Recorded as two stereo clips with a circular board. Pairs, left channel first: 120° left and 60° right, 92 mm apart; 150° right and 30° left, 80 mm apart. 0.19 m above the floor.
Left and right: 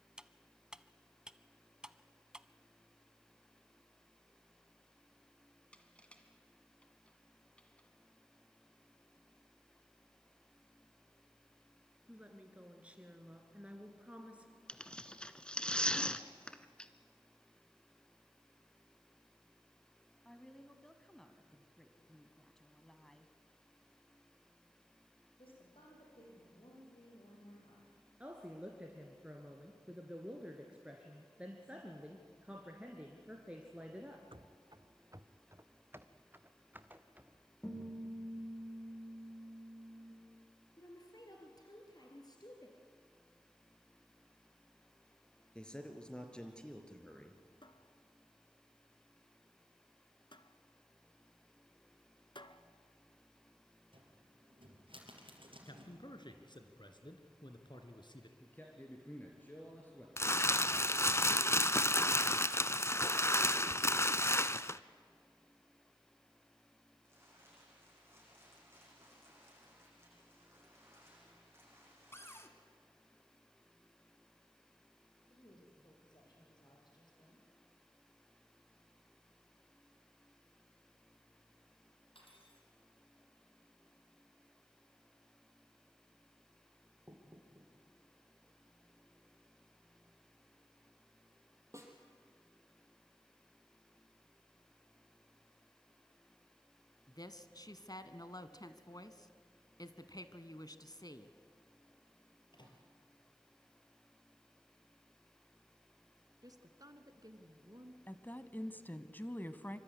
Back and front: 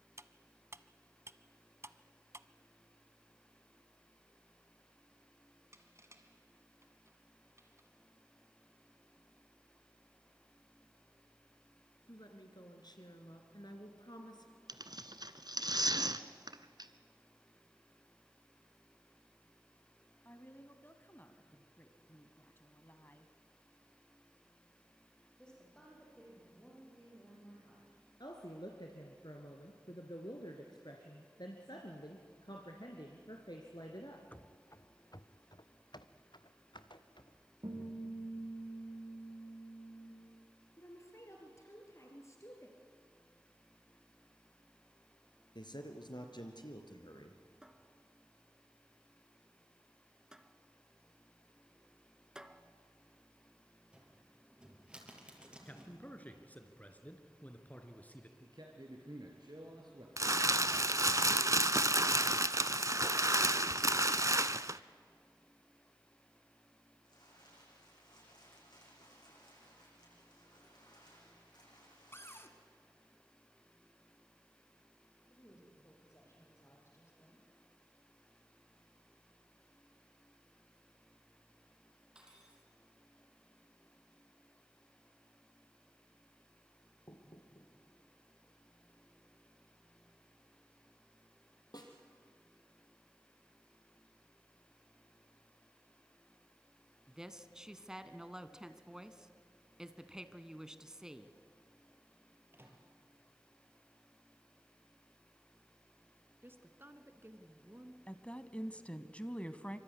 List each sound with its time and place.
0.2 s cutlery clinking: 15° left, 0.7 m
5.7 s crushing: 50° left, 1.9 m
12.1 s a woman speaking: 135° right, 3 m
14.7 s tearing paper: 40° left, 1.1 m
20.2 s a woman speaking: 165° right, 1.3 m
25.4 s a woman speaking: 130° left, 9 m
28.2 s a woman speaking: 135° right, 2.5 m
34.3 s running footsteps: 75° right, 0.5 m; by 37.4 s 130° right, 2.5 m
37.6 s a guitar: 45° left, 10 m
40.8 s a woman speaking: 160° left, 3.5 m
45.5 s a man speaking: 160° right, 3 m
47.6 s a cupboard door: 110° left, 1.1 m
53.9 s a cupboard door: 45° right, 4.5 m
55.6 s a man speaking: 140° left, 2.5 m
58.4 s a man speaking: 50° left, 3.5 m
60.2 s crumpling: 65° left, 0.6 m
67.0 s crumpling: 125° right, 10 m
72.1 s a cupboard door: 165° left, 2 m
75.3 s a woman speaking: 155° left, 8 m
82.2 s cutlery clinking: 110° left, 5 m
87.1 s knocking: 115° right, 3.5 m
91.7 s a snare drum: 115° right, 4 m
97.1 s a woman speaking: 110° left, 1.3 m
102.5 s a microwave: 90° left, 4 m
106.4 s a woman speaking: 25° right, 1.9 m
108.1 s a woman speaking: 155° left, 1.0 m